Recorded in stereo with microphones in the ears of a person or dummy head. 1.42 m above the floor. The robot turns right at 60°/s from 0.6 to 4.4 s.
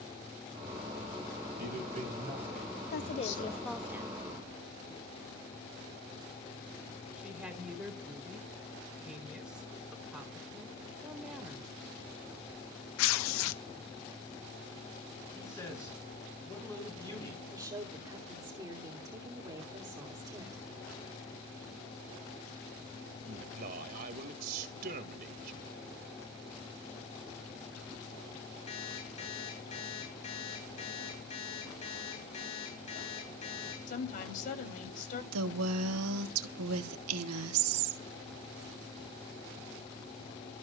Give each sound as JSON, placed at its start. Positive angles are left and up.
{"t": 1.6, "sound": "a man speaking", "azimuth_deg": -60, "distance_m": 9.5}
{"t": 2.9, "sound": "a woman speaking", "azimuth_deg": 130, "distance_m": 0.7}
{"t": 7.2, "sound": "a woman speaking", "side_deg": 0, "distance_m": 4.0}
{"t": 13.0, "sound": "tearing paper", "side_deg": 80, "distance_m": 0.5}
{"t": 15.3, "sound": "a man speaking", "side_deg": 15, "distance_m": 9.5}
{"t": 17.5, "sound": "a woman speaking", "side_deg": -15, "distance_m": 3.0}
{"t": 23.3, "sound": "a man speaking", "side_deg": -50, "distance_m": 2.5}
{"t": 28.7, "sound": "an alarm clock", "side_deg": 40, "distance_m": 9.0}
{"t": 33.9, "sound": "a woman speaking", "side_deg": 50, "distance_m": 3.5}
{"t": 35.3, "sound": "a woman speaking", "side_deg": -85, "distance_m": 1.3}